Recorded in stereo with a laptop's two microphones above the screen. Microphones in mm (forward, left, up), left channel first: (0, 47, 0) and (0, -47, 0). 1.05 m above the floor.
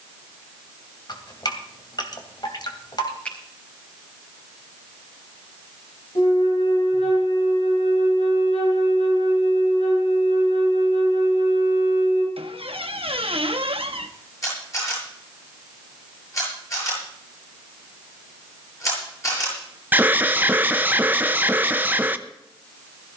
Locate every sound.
1.1 s dripping: 50° left (ahead or behind), 2.5 m
3.2 s a finger snap: 15° left (ahead or behind), 5 m
6.2 s a flute: 85° left, 5.5 m
12.3 s a squeak: 85° right, 1.1 m
14.4 s a camera shutter: 35° left (ahead or behind), 7 m
19.9 s an alarm: 20° right (ahead or behind), 0.6 m